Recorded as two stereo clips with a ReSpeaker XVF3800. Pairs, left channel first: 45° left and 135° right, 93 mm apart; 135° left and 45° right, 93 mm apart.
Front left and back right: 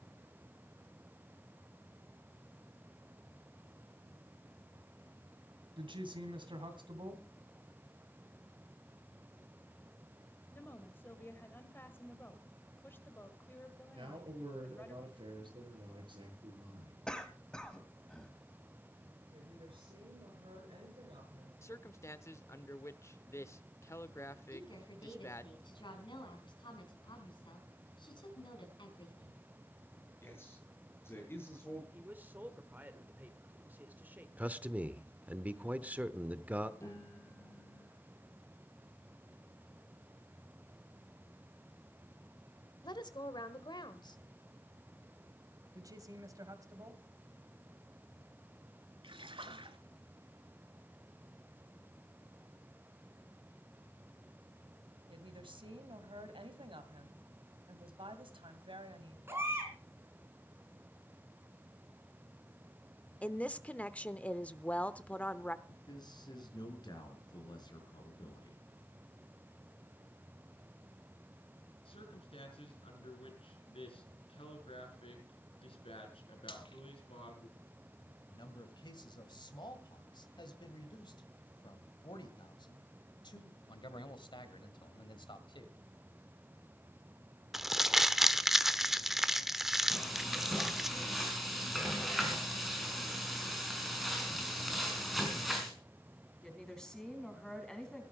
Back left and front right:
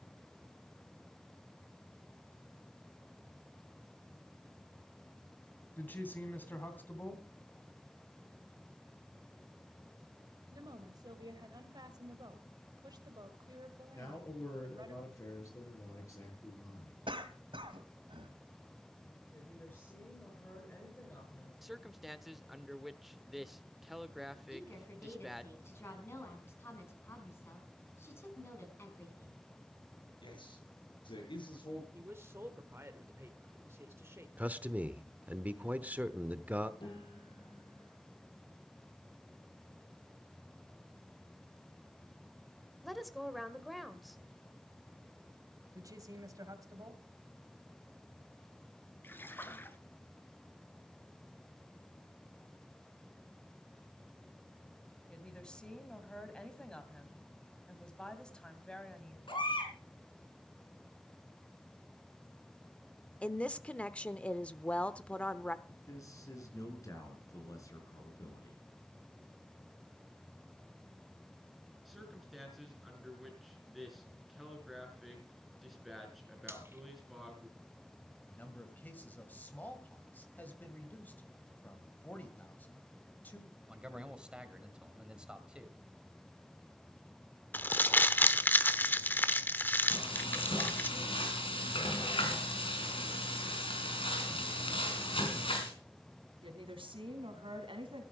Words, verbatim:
Did she see Mister Huxtable? The moment Sylvia had unfastened the boat, pushed the boat clear of the land. Now a word about affairs that involve Saint Bougon. Have you seen or heard anything of him? Circumstances under which this telegraphic dispatch to draw no hours comment upon himself, she took note of everything. Yes, there is a soul. He was sole proprietor of the paper. It was his to shape. Trust to me, and be quite certain that God. Let us go around the grounds. Did she see Mister Huxtable? Have neither seen nor heard anything of him, and was by this time very unusual. In this connection, it is well to put on record. This is no doubt the lesser probability. Circumstances under which this telegraphic dispatch about Phileas Fogg. The number of cases of smallpox has been reduced from forty thousand to. Montgomery almost staggered and fell, and then stopped too. You have neither seen nor heard anything.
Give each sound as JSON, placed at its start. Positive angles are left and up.
{"t": 5.8, "sound": "a woman speaking", "azimuth_deg": -155, "distance_m": 3.0}
{"t": 10.5, "sound": "a woman speaking", "azimuth_deg": -20, "distance_m": 2.0}
{"t": 13.9, "sound": "a man speaking", "azimuth_deg": -170, "distance_m": 7.0}
{"t": 17.1, "sound": "a cough", "azimuth_deg": -35, "distance_m": 2.0}
{"t": 19.3, "sound": "a woman speaking", "azimuth_deg": -155, "distance_m": 7.5}
{"t": 21.6, "sound": "a man speaking", "azimuth_deg": 40, "distance_m": 0.8}
{"t": 24.5, "sound": "a woman speaking", "azimuth_deg": 75, "distance_m": 4.5}
{"t": 30.2, "sound": "a man speaking", "azimuth_deg": 110, "distance_m": 7.5}
{"t": 31.9, "sound": "a man speaking", "azimuth_deg": -80, "distance_m": 1.5}
{"t": 34.4, "sound": "a man speaking", "azimuth_deg": -90, "distance_m": 0.9}
{"t": 36.8, "sound": "a piano", "azimuth_deg": 105, "distance_m": 6.0}
{"t": 42.8, "sound": "a woman speaking", "azimuth_deg": 45, "distance_m": 1.5}
{"t": 45.7, "sound": "a woman speaking", "azimuth_deg": -90, "distance_m": 2.0}
{"t": 49.0, "sound": "a splash", "azimuth_deg": -155, "distance_m": 1.0}
{"t": 55.1, "sound": "a woman speaking", "azimuth_deg": -145, "distance_m": 2.5}
{"t": 59.3, "sound": "a baby crying", "azimuth_deg": 160, "distance_m": 4.0}
{"t": 63.2, "sound": "a woman speaking", "azimuth_deg": 90, "distance_m": 0.8}
{"t": 65.7, "sound": "a man speaking", "azimuth_deg": 85, "distance_m": 4.0}
{"t": 71.8, "sound": "a man speaking", "azimuth_deg": 45, "distance_m": 5.5}
{"t": 76.5, "sound": "frying", "azimuth_deg": 20, "distance_m": 1.2}
{"t": 78.3, "sound": "a man speaking", "azimuth_deg": 65, "distance_m": 2.0}
{"t": 83.7, "sound": "a man speaking", "azimuth_deg": 35, "distance_m": 2.0}
{"t": 87.5, "sound": "crumpling", "azimuth_deg": 145, "distance_m": 0.9}
{"t": 89.9, "sound": "frying", "azimuth_deg": 135, "distance_m": 5.0}
{"t": 96.4, "sound": "a woman speaking", "azimuth_deg": -40, "distance_m": 4.0}